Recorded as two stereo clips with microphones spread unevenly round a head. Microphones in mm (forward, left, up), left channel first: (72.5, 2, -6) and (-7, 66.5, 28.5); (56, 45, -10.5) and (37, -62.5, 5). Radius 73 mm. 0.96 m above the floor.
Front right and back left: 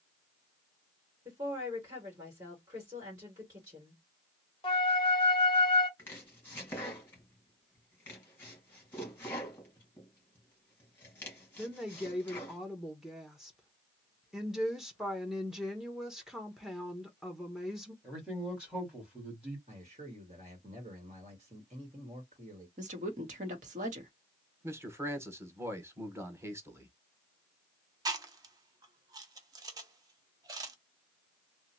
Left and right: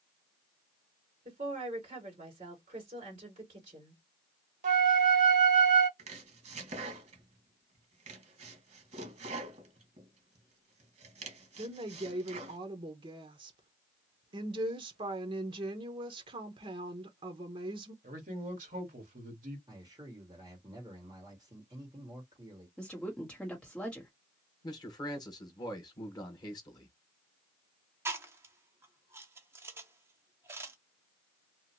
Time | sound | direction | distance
1.2 | a woman speaking | 150° right | 1.8 m
4.6 | a flute | 90° right | 0.6 m
6.0 | chopping | 95° right | 1.2 m
11.6 | a woman speaking | 105° right | 0.7 m
18.0 | a man speaking | 130° right | 1.7 m
19.7 | a man speaking | 170° right | 1.3 m
22.8 | a woman speaking | 160° left | 1.0 m
24.6 | a man speaking | 65° left | 1.1 m
28.1 | chewing | 165° right | 0.7 m